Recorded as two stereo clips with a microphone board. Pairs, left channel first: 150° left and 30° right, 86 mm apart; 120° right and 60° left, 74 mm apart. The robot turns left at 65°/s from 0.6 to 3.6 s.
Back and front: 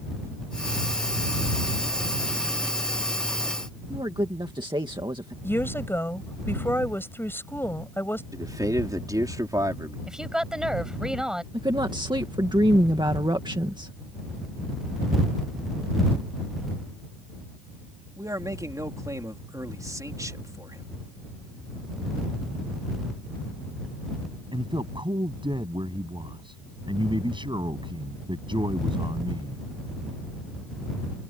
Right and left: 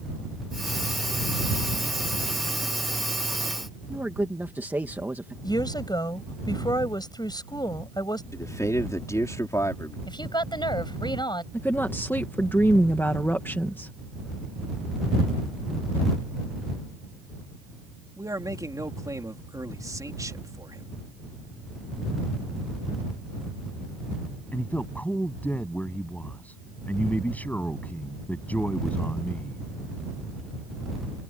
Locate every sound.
3.9 s a man speaking: straight ahead
5.4 s a woman speaking: 145° right
8.3 s a man speaking: 75° right
10.1 s a woman speaking: 110° right
11.5 s a woman speaking: 60° right
18.2 s a man speaking: 20° left
24.5 s a man speaking: 50° right